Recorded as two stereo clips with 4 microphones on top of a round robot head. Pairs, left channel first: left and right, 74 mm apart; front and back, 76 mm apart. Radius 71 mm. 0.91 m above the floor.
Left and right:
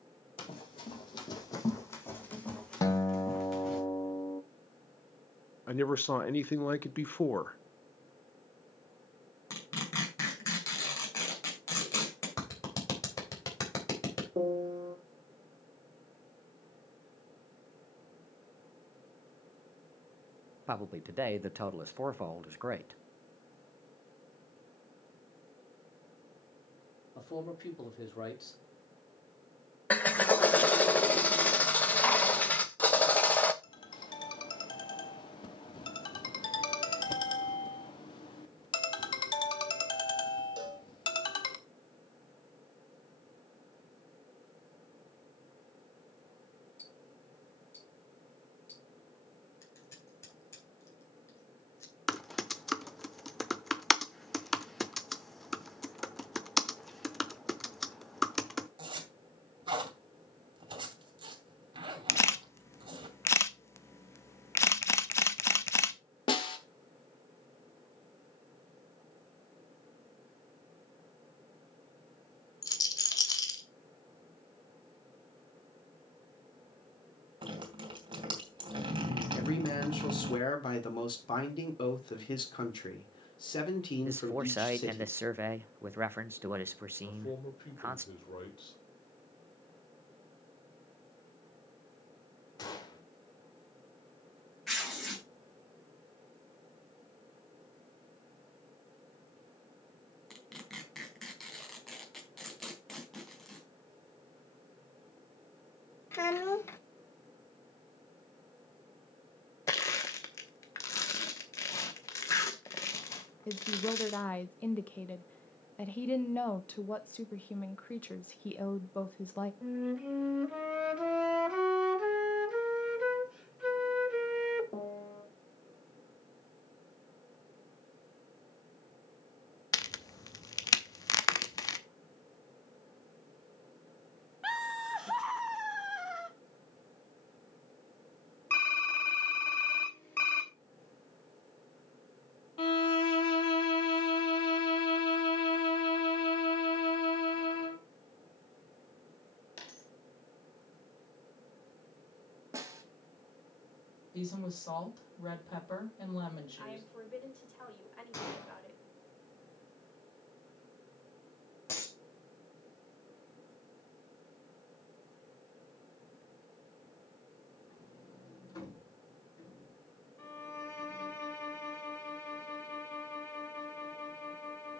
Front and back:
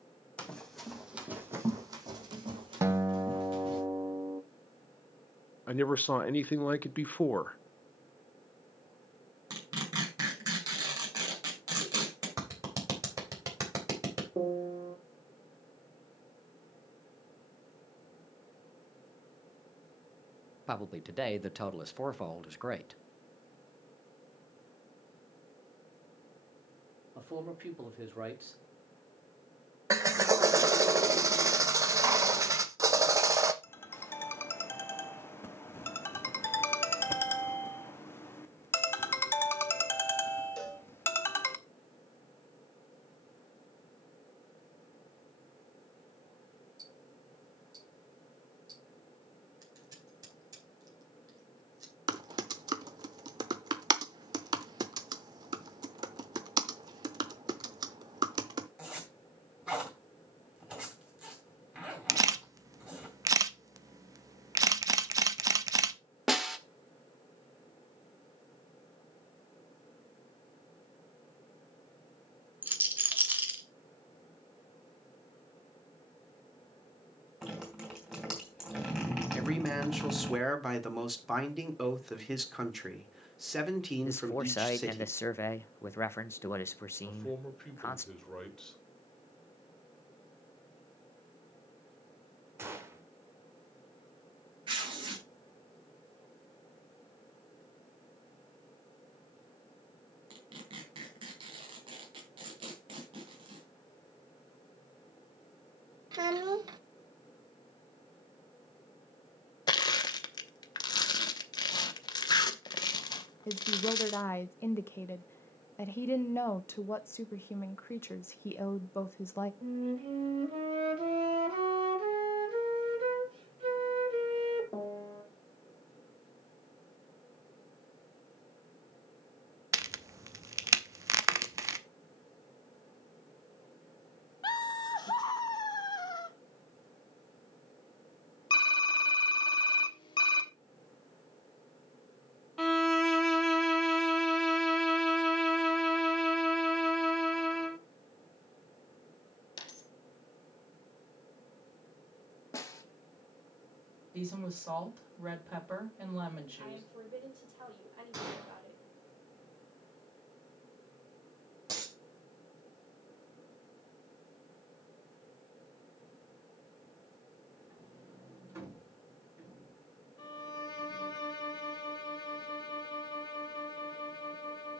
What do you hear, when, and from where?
0.4 s running footsteps: 75° left, 2.5 m; by 3.8 s straight behind, 4 m
2.8 s a guitar: 130° left, 1.5 m
5.7 s a man speaking: 50° left, 0.6 m
9.5 s tearing paper: 140° left, 5.5 m
12.4 s a clap: 135° left, 3.5 m
14.4 s a piano: 120° right, 2 m
20.7 s a man speaking: 90° right, 0.8 m
27.1 s a man speaking: 120° left, 3 m
29.9 s a drill: 150° left, 1.1 m
33.6 s a ringtone: 60° left, 1.0 m
40.6 s a cowbell: 80° right, 1.2 m
46.8 s ticking: 155° left, 3 m
49.6 s scissors: 140° left, 4 m
52.1 s typing on a keyboard: 175° left, 0.6 m
58.8 s a zipper: 100° right, 2.5 m
62.1 s a camera shutter: 140° left, 0.9 m
66.3 s a snare drum: 95° left, 1.4 m
72.6 s a rattle: 115° left, 1.9 m
77.4 s dripping: 95° right, 3 m
79.3 s a man speaking: 90° left, 2.5 m
84.0 s a man speaking: 45° right, 0.7 m
87.0 s a man speaking: 80° left, 3 m
92.6 s a gunshot: 120° left, 1.7 m
94.7 s tearing paper: straight behind, 5 m
100.3 s tearing paper: 175° left, 3.5 m
106.1 s a child speaking: 145° left, 0.5 m
109.7 s crushing: 30° left, 1.0 m
113.5 s a woman speaking: 35° left, 0.9 m
119.6 s a flute: 165° right, 1.6 m
124.7 s a piano: 45° left, 2 m
129.7 s a crack: 130° left, 0.9 m
134.4 s laughter: 10° right, 1.4 m
138.5 s typing on a keyboard: 20° left, 1.4 m
142.6 s a violin: 85° left, 1.2 m
149.6 s a dropped coin: 20° left, 1.6 m
152.5 s a snare drum: 45° right, 1.2 m
154.1 s a woman speaking: 120° left, 4 m
156.6 s a woman speaking: 165° left, 5 m
158.1 s a gunshot: 135° left, 4.5 m
161.7 s a dropped coin: 145° left, 4 m
167.7 s a sliding door: 125° left, 5 m
170.2 s a violin: 25° left, 2 m